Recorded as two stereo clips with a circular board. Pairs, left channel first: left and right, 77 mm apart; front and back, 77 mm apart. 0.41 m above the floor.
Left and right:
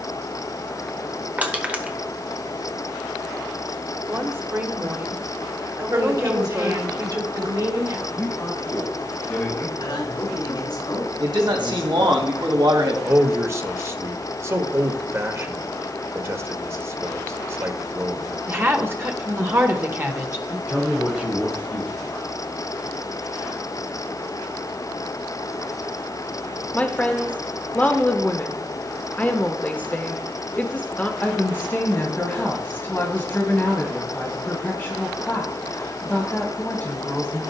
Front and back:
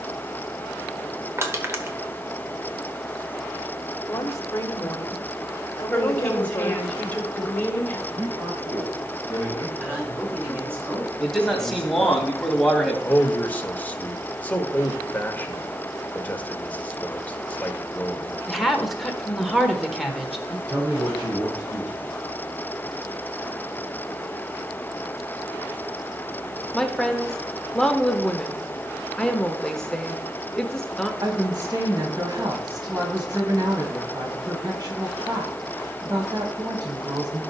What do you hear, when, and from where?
1.4 s crushing: 150° right, 1.1 m
4.1 s a woman speaking: 35° right, 1.2 m
5.9 s a woman speaking: 65° right, 2 m
8.1 s a man speaking: 145° left, 3.5 m
9.8 s a man speaking: 120° left, 5 m
11.2 s a man speaking: 85° right, 2.5 m
13.1 s a man speaking: 55° right, 1.1 m
18.5 s a woman speaking: 90° right, 1.2 m
20.7 s a man speaking: 165° right, 2 m
26.7 s a woman speaking: 70° left, 0.8 m
31.2 s a woman speaking: 155° left, 2.5 m